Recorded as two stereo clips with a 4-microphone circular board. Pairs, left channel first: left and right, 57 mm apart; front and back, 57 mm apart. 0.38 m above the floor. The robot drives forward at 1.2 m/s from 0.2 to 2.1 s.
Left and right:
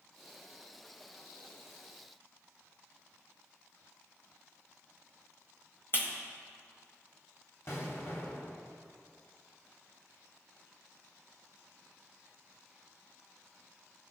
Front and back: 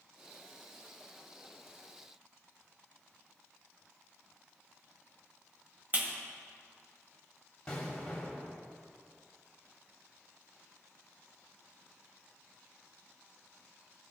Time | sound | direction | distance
5.9 | a clap | 125° left | 2 m
7.7 | an explosion | 70° left | 1.8 m